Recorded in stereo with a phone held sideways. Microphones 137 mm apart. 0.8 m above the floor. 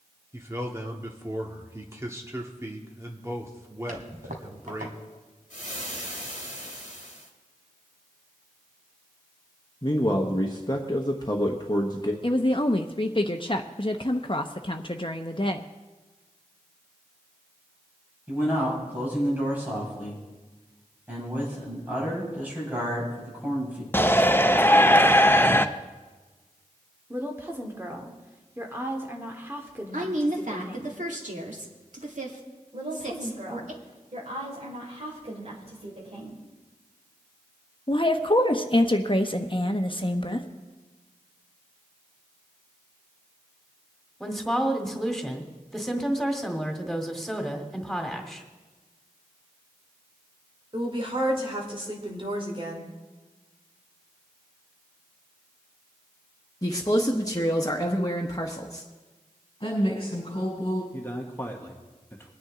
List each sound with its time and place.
0.3 s a man speaking: 20° right (ahead or behind), 1.7 m
3.9 s a toilet flushing: 75° right (ahead or behind), 1.8 m
5.5 s frying: 60° left (ahead or behind), 1.9 m
9.8 s a man speaking: 30° left (ahead or behind), 1.0 m
12.2 s a woman speaking: 40° left (ahead or behind), 0.5 m
18.3 s a man speaking: 15° right (ahead or behind), 5.5 m
23.9 s a shout: 15° left (ahead or behind), 0.6 m
27.1 s a woman speaking: 15° right (ahead or behind), 1.8 m
29.9 s a woman speaking: 65° right (ahead or behind), 2.0 m
32.7 s a woman speaking: 50° right (ahead or behind), 4 m
37.9 s a woman speaking: 35° left (ahead or behind), 0.9 m
44.2 s a woman speaking: 5° left (ahead or behind), 1.7 m
50.7 s a woman speaking: 40° right (ahead or behind), 2.5 m
56.6 s a man speaking: 25° left (ahead or behind), 1.0 m
59.6 s a woman speaking: 40° left (ahead or behind), 6 m
60.9 s a man speaking: 15° left (ahead or behind), 1.2 m